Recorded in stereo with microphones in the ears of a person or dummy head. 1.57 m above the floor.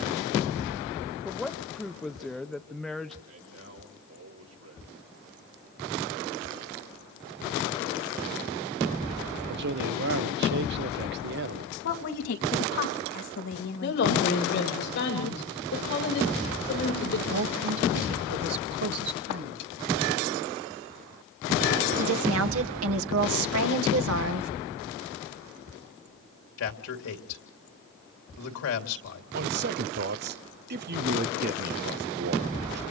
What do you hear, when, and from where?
1.2 s a woman speaking: centre (ahead or behind), 0.8 m
3.3 s a man speaking: 90° right, 7 m
9.5 s a man speaking: 60° right (ahead or behind), 1.0 m
11.8 s a woman speaking: 65° left (ahead or behind), 2.5 m
13.8 s a woman speaking: 55° left (ahead or behind), 7 m
17.3 s a woman speaking: 80° right, 2.0 m
22.0 s a woman speaking: 85° right, 1.6 m
26.6 s a man speaking: 85° left, 3 m
29.3 s a man speaking: 50° right (ahead or behind), 0.7 m